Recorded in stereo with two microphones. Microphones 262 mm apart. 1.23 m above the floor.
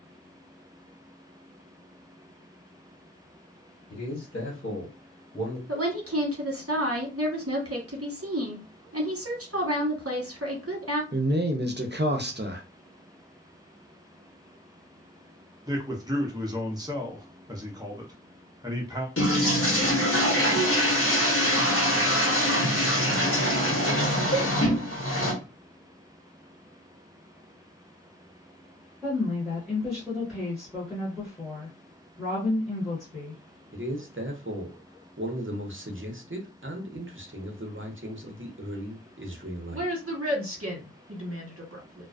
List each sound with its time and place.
3.9 s a man speaking: 75° left (ahead or behind), 1.4 m; by 5.6 s centre (ahead or behind), 0.9 m
5.7 s a woman speaking: 60° right (ahead or behind), 0.9 m
11.1 s a man speaking: 40° right (ahead or behind), 0.5 m
15.7 s a man speaking: 15° right (ahead or behind), 0.6 m
19.2 s a toilet flushing: 60° left (ahead or behind), 1.0 m
24.3 s a cowbell: 45° left (ahead or behind), 0.7 m
29.0 s a woman speaking: centre (ahead or behind), 1.0 m
33.7 s a man speaking: 50° right (ahead or behind), 0.7 m
39.7 s a woman speaking: 55° right (ahead or behind), 0.9 m